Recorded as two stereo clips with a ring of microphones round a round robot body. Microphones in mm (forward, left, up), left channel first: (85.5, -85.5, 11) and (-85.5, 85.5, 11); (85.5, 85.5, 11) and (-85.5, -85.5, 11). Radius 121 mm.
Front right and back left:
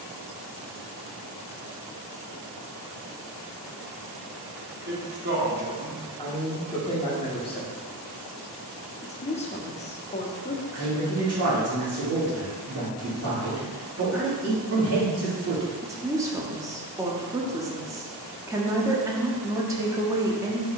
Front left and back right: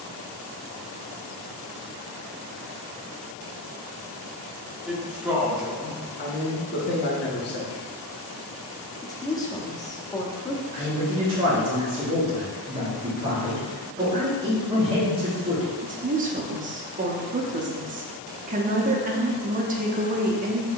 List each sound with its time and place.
4.9 s a man speaking: 140° left, 1.2 m
6.2 s a man speaking: 15° left, 1.0 m
9.0 s a woman speaking: 15° right, 0.6 m
10.7 s a man speaking: 160° left, 2 m
15.8 s a woman speaking: 160° right, 0.7 m